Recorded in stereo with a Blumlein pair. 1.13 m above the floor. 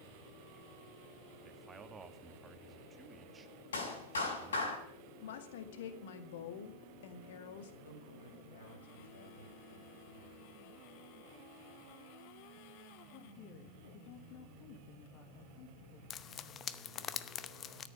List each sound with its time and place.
1.4 s a man speaking: 15° right, 1.8 m
3.7 s a clap: 70° left, 6 m
5.2 s a woman speaking: 55° left, 2 m
7.8 s a woman speaking: 65° left, 5.5 m
13.1 s a woman speaking: 40° left, 2 m
16.1 s frying: 25° left, 0.9 m